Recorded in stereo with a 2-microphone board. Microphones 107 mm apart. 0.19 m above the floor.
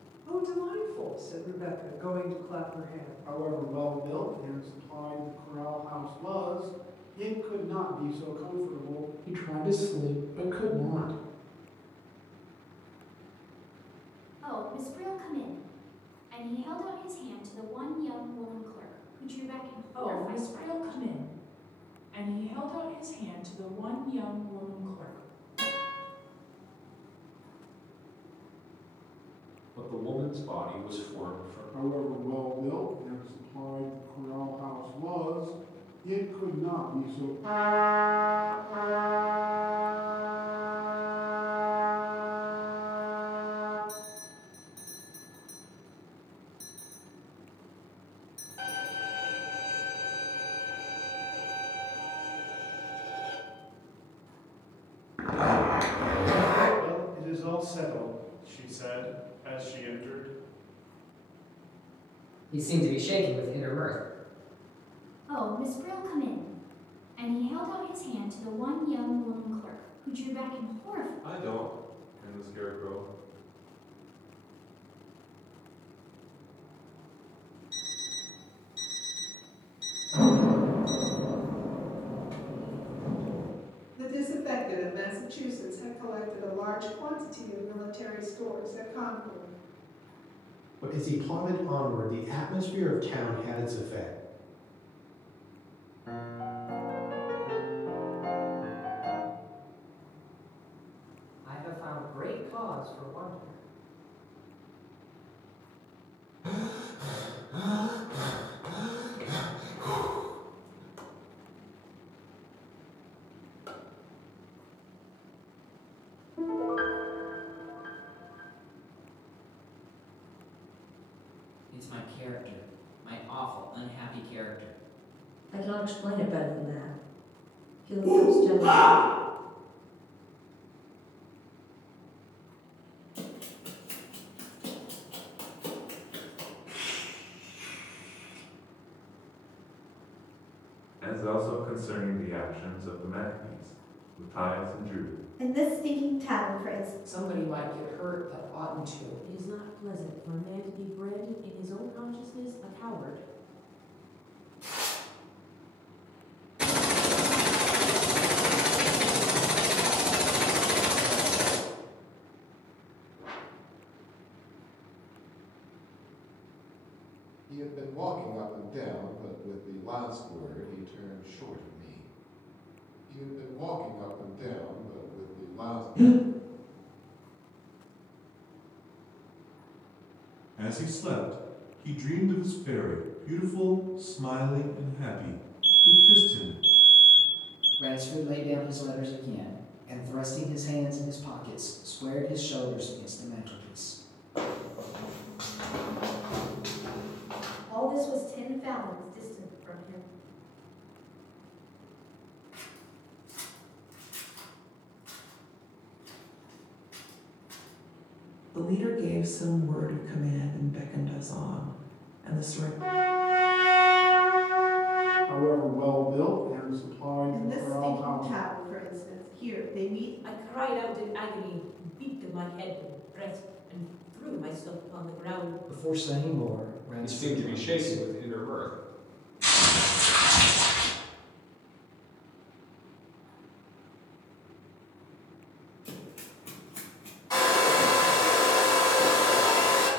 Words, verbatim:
Oh, delightful, said Rebecca, going to clap her hands. However well built and supplied the corral house was, it could not be so comfortable. He tried to sleep, but could not. Oh, Miss Brill, come in. And he held out his hand to the one young woman clerk, who drew back in horrified Oh, Miss Brill, come in. And he held out his hand to the one young woman clerk. But the woman's body was formed from. However well built and supplied the corral house was, it could not be so. Well, it is all settled, she said, as she entered. He seemed to be shaking with inner mirth. Oh, Miss Brill, come in. And he held out his hand to the one young woman clerk, who drew back in horror. I don't, and the Scarecrow. The disaffected of Massachusetts had collected a large quantity of military stores at Concord. But as he plummeted onward, the atmosphere of town had its effect. I have found great cause for wonder. It's my character, my awful, unhappy character. I cannot explain it better than that. Feeling so steady. Ah! As also concerning the actions of the Maccabees, Matthias and Jude. And this stinking tavern, for instance. Somebody might get hurt that oughtn't to. It is not pleasant for a man to be branded in his own consciousness a coward. He had been walking up and down, but with the last word he turned short of me. He had been walking up and down, but with the last As he slept, he dreamed of his fairy, beautiful, smiling, and happy, who kissed him. Ransford laid down his letters again, and thrusting his hands in his pockets, squared his shoulders against the mantelpiece. All this was ten fathoms distant from him. The leader gave some word of command and beckoned us on, and the surrender. However well built and supplied in this stinking tower, for instance, here they meet. I cried out in agony, beat my head with breast, and threw myself upon the ground. Before saying more, Ransford seemed to be shaken with inner mirth.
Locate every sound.
0.3 s a woman speaking: 20° right (ahead or behind), 1.3 m; by 3.1 s 20° left (ahead or behind), 2.0 m
3.2 s a man speaking: 15° right (ahead or behind), 1.0 m
9.3 s a woman speaking: 10° right (ahead or behind), 1.8 m
14.4 s a woman speaking: 10° left (ahead or behind), 1.0 m
19.9 s a woman speaking: 10° left (ahead or behind), 1.8 m
25.6 s a guitar: 30° left (ahead or behind), 1.7 m
29.8 s a man speaking: 15° right (ahead or behind), 1.1 m
31.7 s a man speaking: 35° left (ahead or behind), 1.6 m
37.4 s a trumpet: 35° right (ahead or behind), 0.8 m
43.9 s a bell: 5° left (ahead or behind), 0.7 m
48.6 s a violin: 20° left (ahead or behind), 0.8 m
55.2 s a zipper: 30° right (ahead or behind), 1.0 m
56.8 s a man speaking: 10° right (ahead or behind), 1.0 m
62.5 s a man speaking: 25° left (ahead or behind), 2.0 m
65.3 s a woman speaking: 15° right (ahead or behind), 1.9 m
71.2 s a man speaking: centre (ahead or behind), 1.6 m
77.7 s an alarm clock: 5° right (ahead or behind), 0.8 m
80.1 s a door slam: 30° left (ahead or behind), 2.0 m
84.0 s a woman speaking: 50° left (ahead or behind), 1.6 m
90.8 s a man speaking: 30° left (ahead or behind), 1.1 m
96.1 s a piano: 20° left (ahead or behind), 0.5 m
101.4 s a man speaking: 15° left (ahead or behind), 1.3 m
106.4 s breathing: 25° right (ahead or behind), 0.9 m
111.0 s chopping: 25° right (ahead or behind), 0.7 m
116.4 s a piano: 10° left (ahead or behind), 0.5 m
121.7 s a man speaking: 45° left (ahead or behind), 1.7 m
125.5 s a woman speaking: 30° left (ahead or behind), 1.4 m
128.0 s a shout: centre (ahead or behind), 1.7 m
133.2 s running footsteps: 60° left (ahead or behind), 1.1 m; by 136.5 s 40° left (ahead or behind), 1.6 m
136.7 s laughter: 10° right (ahead or behind), 1.5 m
141.0 s a man speaking: 25° left (ahead or behind), 1.7 m
145.4 s a woman speaking: centre (ahead or behind), 1.6 m
147.1 s a woman speaking: 5° right (ahead or behind), 1.6 m
149.2 s a woman speaking: 25° right (ahead or behind), 1.2 m
154.6 s tearing paper: 20° right (ahead or behind), 1.2 m
156.6 s typing on a keyboard: 10° right (ahead or behind), 0.5 m
163.2 s a whoosh: 5° right (ahead or behind), 1.3 m
167.5 s a man speaking: 15° right (ahead or behind), 1.1 m
173.1 s a man speaking: centre (ahead or behind), 2.0 m
175.9 s breathing: 30° left (ahead or behind), 1.6 m
180.6 s a man speaking: 10° left (ahead or behind), 1.1 m
185.6 s a fire alarm: 5° right (ahead or behind), 1.9 m
187.8 s a man speaking: 40° left (ahead or behind), 1.9 m
194.3 s footsteps: 55° left (ahead or behind), 0.6 m; by 197.6 s 10° left (ahead or behind), 1.6 m
197.7 s a woman speaking: 5° right (ahead or behind), 1.7 m
202.5 s scissors: 20° left (ahead or behind), 0.7 m
208.5 s a woman speaking: 20° left (ahead or behind), 1.0 m
212.8 s a trumpet: 25° right (ahead or behind), 0.8 m
215.3 s a man speaking: 30° left (ahead or behind), 1.1 m
217.3 s a woman speaking: 5° right (ahead or behind), 1.2 m
220.2 s a woman speaking: centre (ahead or behind), 1.0 m
225.7 s a man speaking: centre (ahead or behind), 1.1 m
227.0 s a man speaking: 10° right (ahead or behind), 1.4 m
229.4 s crumpling: 25° left (ahead or behind), 1.4 m
235.8 s running footsteps: 50° left (ahead or behind), 0.9 m; by 238.3 s 30° left (ahead or behind), 1.4 m
237.3 s a hair dryer: 40° left (ahead or behind), 0.7 m